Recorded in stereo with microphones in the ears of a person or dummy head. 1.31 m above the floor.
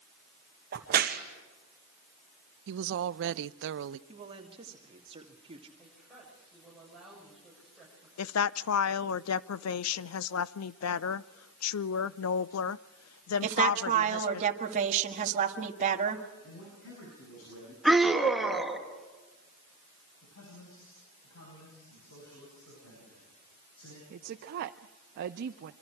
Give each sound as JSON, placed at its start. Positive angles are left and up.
{"t": 0.7, "sound": "a crack", "side_deg": -55, "distance_m": 1.7}
{"t": 2.7, "sound": "a woman speaking", "side_deg": -65, "distance_m": 0.6}
{"t": 4.1, "sound": "a man speaking", "side_deg": -35, "distance_m": 2.5}
{"t": 5.8, "sound": "a woman speaking", "side_deg": -5, "distance_m": 6.5}
{"t": 8.2, "sound": "a woman speaking", "side_deg": 85, "distance_m": 0.6}
{"t": 13.4, "sound": "a woman speaking", "side_deg": -40, "distance_m": 1.8}
{"t": 16.4, "sound": "a man speaking", "side_deg": 90, "distance_m": 9.5}
{"t": 17.9, "sound": "a scream", "side_deg": 0, "distance_m": 1.8}
{"t": 20.2, "sound": "a man speaking", "side_deg": 85, "distance_m": 10.0}
{"t": 24.1, "sound": "a woman speaking", "side_deg": -55, "distance_m": 0.6}